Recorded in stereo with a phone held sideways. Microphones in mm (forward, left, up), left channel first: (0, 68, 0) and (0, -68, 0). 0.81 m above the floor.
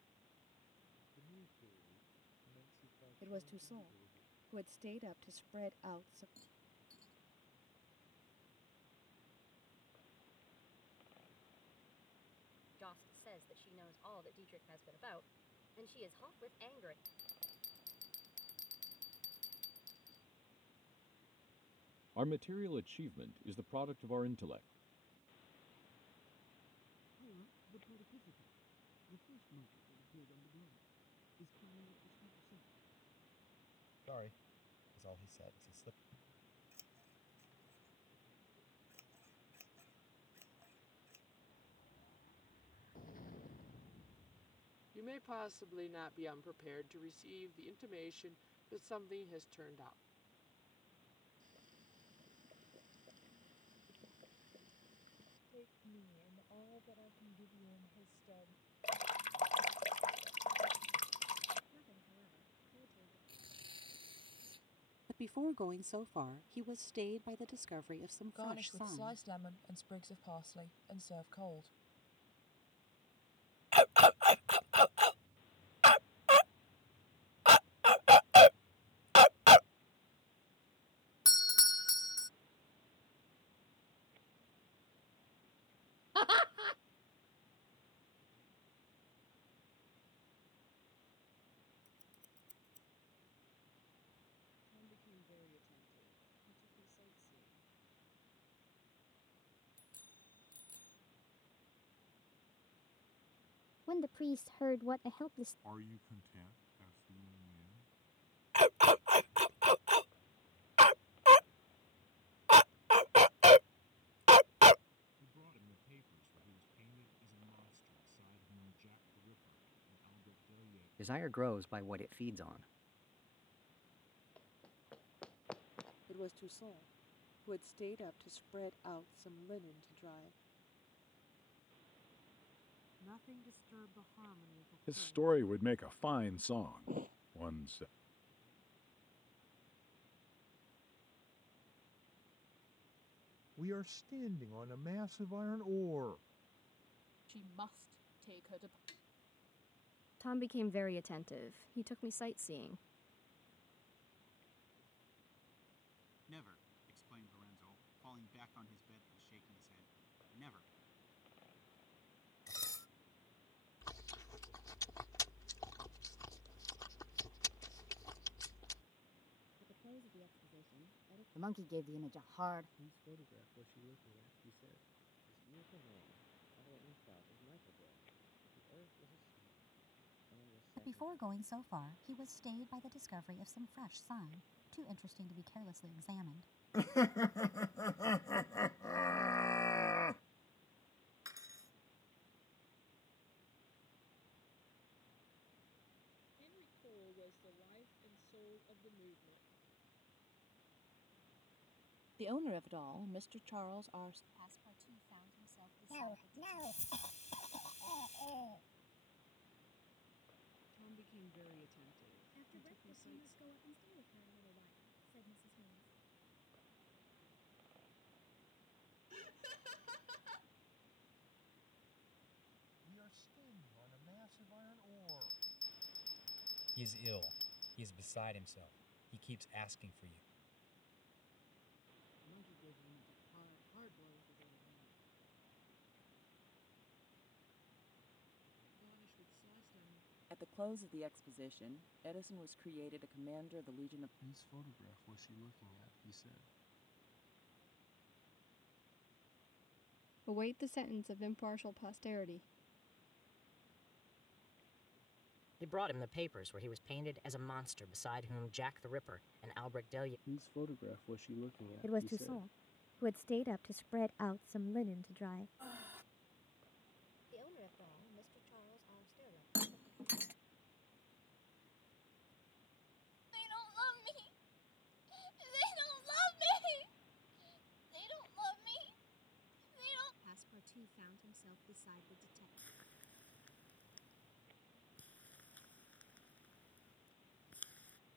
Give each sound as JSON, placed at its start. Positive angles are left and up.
{"t": 1.2, "sound": "a man speaking", "side_deg": 55}
{"t": 3.2, "sound": "a woman speaking", "side_deg": -60}
{"t": 6.4, "sound": "a rattle", "side_deg": -85}
{"t": 12.8, "sound": "a woman speaking", "side_deg": 10}
{"t": 17.1, "sound": "a bell", "side_deg": -65}
{"t": 22.2, "sound": "a man speaking", "side_deg": -55}
{"t": 27.2, "sound": "a man speaking", "side_deg": 55}
{"t": 34.1, "sound": "a man speaking", "side_deg": 65}
{"t": 36.1, "sound": "scissors", "side_deg": -20}
{"t": 41.4, "sound": "an explosion", "side_deg": 90}
{"t": 44.9, "sound": "a woman speaking", "side_deg": -5}
{"t": 51.4, "sound": "boiling", "side_deg": -70}
{"t": 55.5, "sound": "a woman speaking", "side_deg": 75}
{"t": 58.8, "sound": "dripping", "side_deg": 60}
{"t": 61.7, "sound": "a woman speaking", "side_deg": -25}
{"t": 63.3, "sound": "tearing paper", "side_deg": -40}
{"t": 65.1, "sound": "a woman speaking", "side_deg": -65}
{"t": 68.3, "sound": "a woman speaking", "side_deg": 35}
{"t": 73.7, "sound": "a dog barking", "side_deg": -55}
{"t": 81.2, "sound": "a doorbell", "side_deg": 30}
{"t": 86.2, "sound": "laughter", "side_deg": -35}
{"t": 91.8, "sound": "scissors", "side_deg": -70}
{"t": 94.7, "sound": "a woman speaking", "side_deg": 55}
{"t": 99.8, "sound": "a bicycle bell", "side_deg": 80}
{"t": 103.9, "sound": "a woman speaking", "side_deg": 30}
{"t": 105.6, "sound": "a man speaking", "side_deg": -15}
{"t": 108.5, "sound": "a dog barking", "side_deg": -55}
{"t": 115.2, "sound": "a man speaking", "side_deg": -65}
{"t": 121.0, "sound": "a man speaking", "side_deg": -15}
{"t": 124.4, "sound": "running footsteps", "side_deg": 10}
{"t": 126.1, "sound": "a woman speaking", "side_deg": 45}
{"t": 133.0, "sound": "a woman speaking", "side_deg": -15}
{"t": 134.9, "sound": "a man speaking", "side_deg": 10}
{"t": 136.9, "sound": "a thud", "side_deg": -85}
{"t": 143.6, "sound": "a man speaking", "side_deg": -25}
{"t": 147.3, "sound": "a woman speaking", "side_deg": -40}
{"t": 148.9, "sound": "tapping", "side_deg": 40}
{"t": 150.2, "sound": "a woman speaking", "side_deg": 15}
{"t": 156.3, "sound": "a man speaking", "side_deg": 0}
{"t": 162.5, "sound": "dishes clattering", "side_deg": 25}
{"t": 163.8, "sound": "chewing", "side_deg": 25}
{"t": 169.6, "sound": "a woman speaking", "side_deg": -65}
{"t": 171.3, "sound": "a woman speaking", "side_deg": -25}
{"t": 172.8, "sound": "a man speaking", "side_deg": -10}
{"t": 175.3, "sound": "a man speaking", "side_deg": 25}
{"t": 180.8, "sound": "a woman speaking", "side_deg": -25}
{"t": 186.7, "sound": "laughter", "side_deg": 25}
{"t": 191.2, "sound": "cutlery clinking", "side_deg": -25}
{"t": 196.4, "sound": "a woman speaking", "side_deg": 55}
{"t": 202.2, "sound": "a woman speaking", "side_deg": -50}
{"t": 204.3, "sound": "a woman speaking", "side_deg": -45}
{"t": 205.9, "sound": "a cough", "side_deg": 55}
{"t": 210.7, "sound": "a woman speaking", "side_deg": 70}
{"t": 212.3, "sound": "a woman speaking", "side_deg": 65}
{"t": 219.1, "sound": "laughter", "side_deg": -75}
{"t": 222.8, "sound": "a man speaking", "side_deg": -30}
{"t": 225.1, "sound": "a bell", "side_deg": 5}
{"t": 226.8, "sound": "a man speaking", "side_deg": 75}
{"t": 232.2, "sound": "a woman speaking", "side_deg": 65}
{"t": 238.8, "sound": "a woman speaking", "side_deg": -80}
{"t": 240.3, "sound": "a woman speaking", "side_deg": -15}
{"t": 244.2, "sound": "a man speaking", "side_deg": 30}
{"t": 250.3, "sound": "a woman speaking", "side_deg": 65}
{"t": 255.6, "sound": "a man speaking", "side_deg": -5}
{"t": 260.3, "sound": "a man speaking", "side_deg": 55}
{"t": 261.8, "sound": "a woman speaking", "side_deg": 15}
{"t": 265.6, "sound": "breathing", "side_deg": -15}
{"t": 267.3, "sound": "a woman speaking", "side_deg": 75}
{"t": 269.6, "sound": "a rattle", "side_deg": -15}
{"t": 273.3, "sound": "crying", "side_deg": 35}
{"t": 280.2, "sound": "a woman speaking", "side_deg": -85}
{"t": 282.6, "sound": "frying", "side_deg": 10}